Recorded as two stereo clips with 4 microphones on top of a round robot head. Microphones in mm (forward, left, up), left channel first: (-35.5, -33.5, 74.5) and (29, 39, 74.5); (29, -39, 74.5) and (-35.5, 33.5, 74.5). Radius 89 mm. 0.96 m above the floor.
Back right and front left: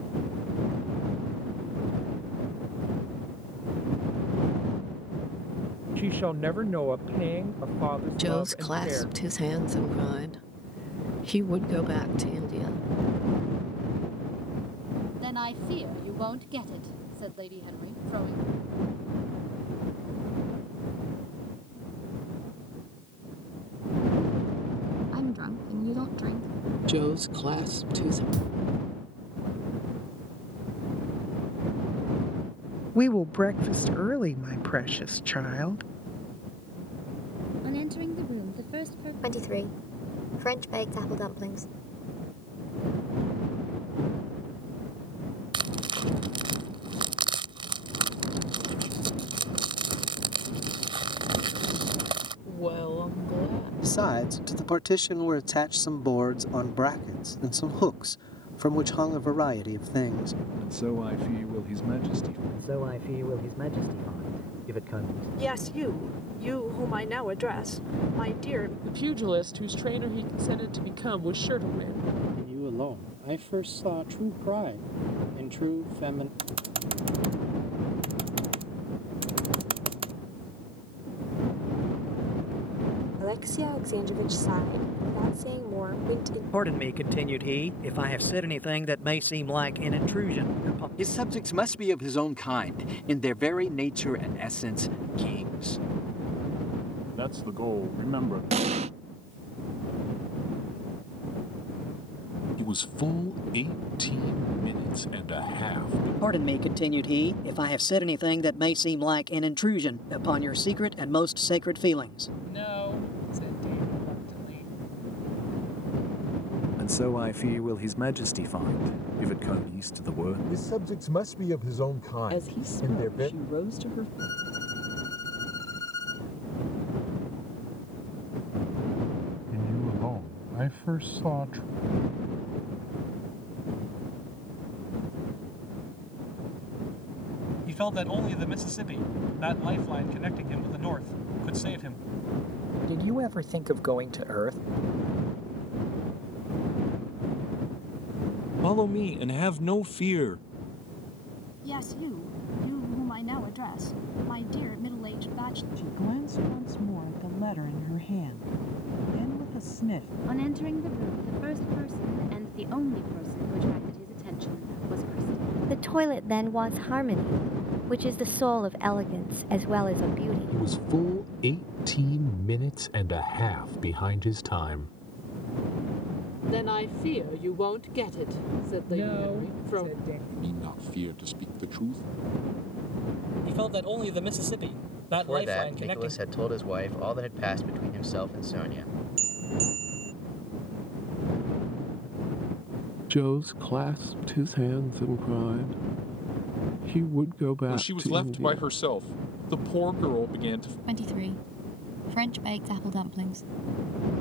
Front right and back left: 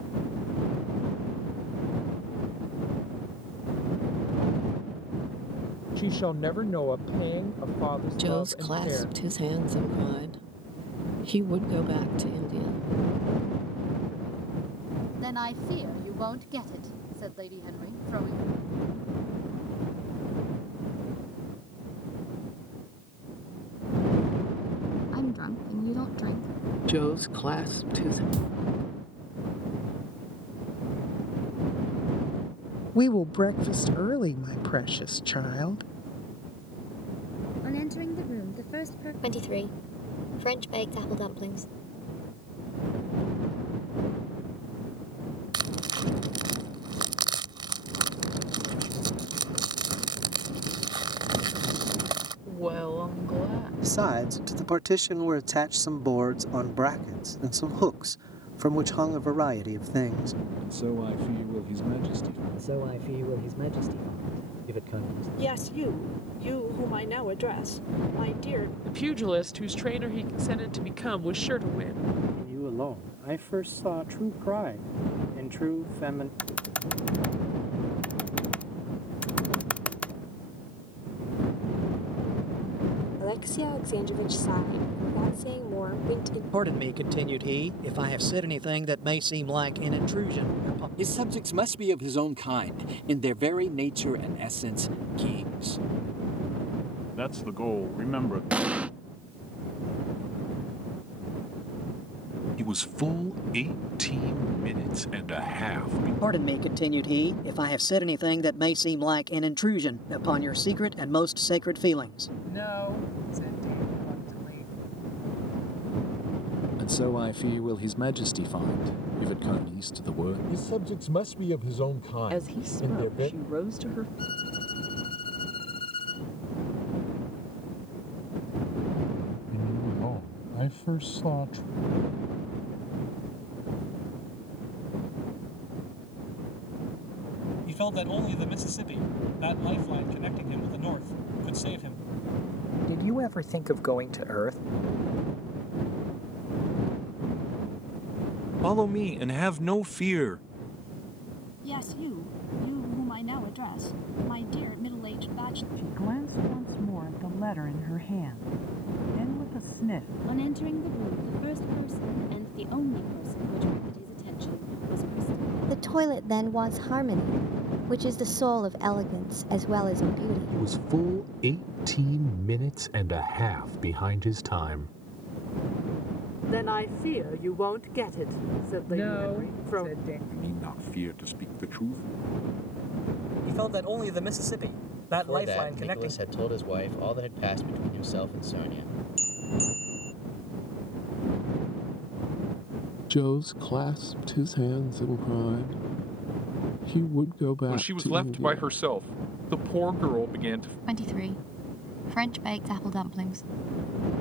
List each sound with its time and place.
6.0 s a woman speaking: 15° right
8.2 s a woman speaking: 135° left
15.2 s a woman speaking: 80° left
25.1 s a woman speaking: straight ahead
26.9 s a woman speaking: 25° left
28.3 s a thud: 95° left
33.0 s a woman speaking: 60° right
37.6 s a woman speaking: 10° left
39.2 s a woman speaking: 70° right
45.5 s tearing paper: 85° left
52.5 s a woman speaking: 145° right
53.8 s a man speaking: 175° right
60.6 s a man speaking: 130° left
62.5 s a man speaking: 125° left
65.4 s a woman speaking: 45° right
68.8 s a woman speaking: 50° left
72.3 s a man speaking: 65° left
76.4 s typing on a keyboard: 30° left
83.2 s a woman speaking: straight ahead
86.5 s a man speaking: 160° left
91.0 s a man speaking: 150° left
97.2 s a man speaking: 35° left
98.5 s an explosion: 55° left
102.6 s a man speaking: 145° right
106.2 s a man speaking: 90° right
112.5 s a woman speaking: 110° right
116.8 s a man speaking: 70° right
120.5 s a man speaking: 75° right
122.3 s a woman speaking: 145° right
124.2 s a violin: 75° right
129.5 s a man speaking: 25° right
137.7 s a man speaking: 50° right
142.9 s a man speaking: 5° left
148.6 s a man speaking: 140° right
151.6 s a woman speaking: 85° right
155.8 s a woman speaking: 120° right
160.3 s a woman speaking: 30° right
165.7 s a woman speaking: 120° left
170.5 s a man speaking: 175° right
176.5 s a woman speaking: 115° right
178.9 s a woman speaking: 30° left
180.3 s a man speaking: 20° left
183.4 s a man speaking: 70° left
185.1 s a man speaking: 50° right
189.2 s a bell: 40° left
193.1 s a woman speaking: 20° right
197.7 s a man speaking: 155° right
200.9 s a woman speaking: 50° left